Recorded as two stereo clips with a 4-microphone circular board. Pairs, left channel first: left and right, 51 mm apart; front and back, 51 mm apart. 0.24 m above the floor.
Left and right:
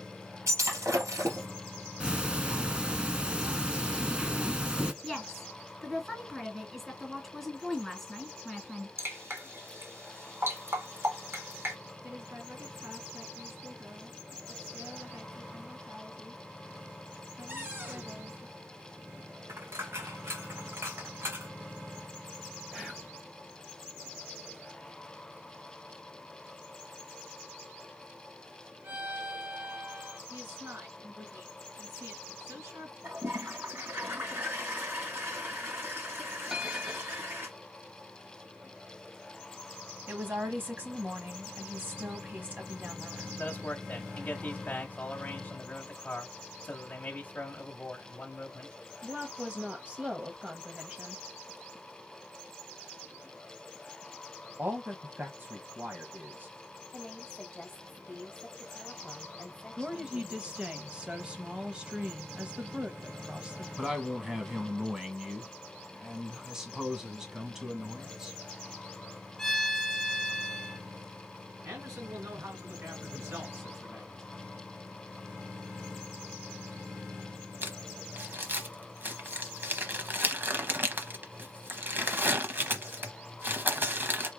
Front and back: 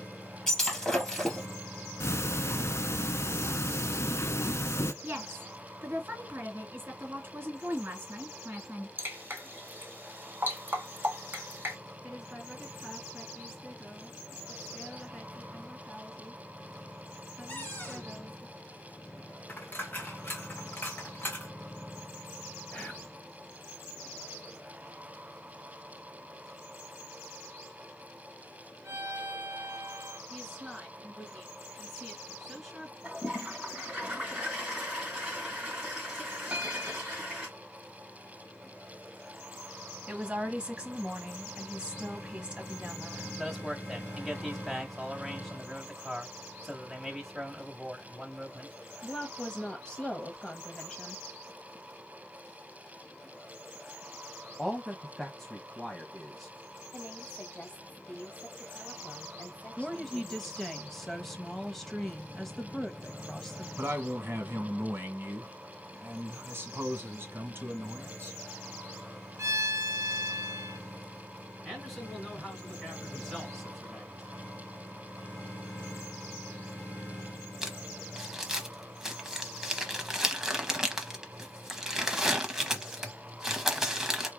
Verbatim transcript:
Yes, but the funny part of it is that the watch wasn't going last night when I planned it. It is by the path that leads to go, the stair that I keep immortality. Heaven for those. He is sly and witty, and seeth so sharply. It was already six in the morning, and he still paced up and down the room. Let us work then, and get these bags all arranged on the rim of the car, so that they may be thrown overboard in one movement. Bluff was not slow of comprehension. All that the facts require is... The name suggests the use of the telephone and section... Nor did he disdain so small a stream as the brook that crossed the... But I won't have him annoying you, and I suppose it has come to annoyance. Anderson will know how to look after himself, said Sir Knight.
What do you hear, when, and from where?
0.5 s breaking glass: 80° right, 2.5 m
2.0 s ticking: 20° right, 0.7 m
5.0 s a woman speaking: straight behind, 1.7 m
9.0 s dripping: 130° right, 2 m
12.0 s a woman speaking: 100° right, 3 m
17.5 s a cupboard door: 50° right, 2 m
19.5 s a dropped coin: 55° right, 1.2 m
22.7 s whispering: 20° right, 1.2 m
28.8 s a violin: 130° right, 1.6 m
30.3 s a woman speaking: 95° right, 3 m
33.0 s a toilet flushing: 110° right, 2.5 m
36.5 s a bell: 170° right, 1.2 m
40.1 s a woman speaking: 120° right, 1.3 m
43.4 s a man speaking: 90° left, 1.1 m
49.0 s a woman speaking: 55° right, 1.0 m
54.6 s a man speaking: 80° right, 1.2 m
56.9 s a woman speaking: 25° left, 1.6 m
59.8 s a woman speaking: 75° right, 1.0 m
63.8 s a man speaking: 170° right, 1.5 m
69.4 s a violin: 170° left, 0.7 m
71.7 s a man speaking: 90° right, 3 m
77.6 s crumpling: 105° right, 0.8 m